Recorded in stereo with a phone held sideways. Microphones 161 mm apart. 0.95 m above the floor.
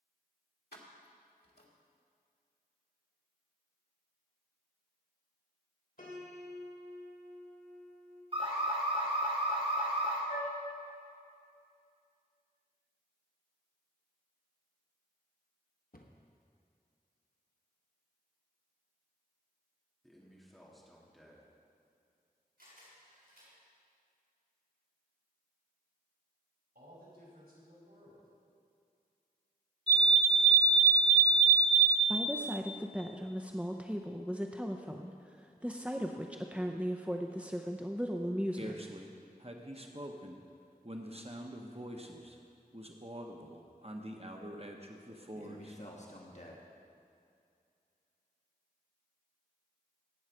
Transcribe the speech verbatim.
The enemy fell stone dead. All the difference in the world. By the side of the bed on a small table was a telephone, the sight of which apparently afforded the servant a little amusement. Scarcely had he spoken when the sound of voices was audible on the outer edge of the forest. The enemy fell stone dead.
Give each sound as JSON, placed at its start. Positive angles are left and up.
{"t": 0.7, "sound": "keys jangling", "side_deg": 85, "distance_m": 1.9}
{"t": 6.0, "sound": "a piano", "side_deg": 60, "distance_m": 2.5}
{"t": 8.3, "sound": "an alarm", "side_deg": -40, "distance_m": 2.5}
{"t": 10.3, "sound": "a flute", "side_deg": 50, "distance_m": 3.0}
{"t": 15.9, "sound": "a cupboard door", "side_deg": 65, "distance_m": 1.2}
{"t": 20.0, "sound": "a man speaking", "side_deg": 0, "distance_m": 2.5}
{"t": 22.6, "sound": "a camera shutter", "side_deg": -75, "distance_m": 5.5}
{"t": 26.8, "sound": "a man speaking", "side_deg": -80, "distance_m": 5.0}
{"t": 29.9, "sound": "a fire alarm", "side_deg": -30, "distance_m": 2.5}
{"t": 32.1, "sound": "a woman speaking", "side_deg": -10, "distance_m": 0.6}
{"t": 38.6, "sound": "a man speaking", "side_deg": -40, "distance_m": 0.9}
{"t": 45.4, "sound": "a man speaking", "side_deg": 45, "distance_m": 1.2}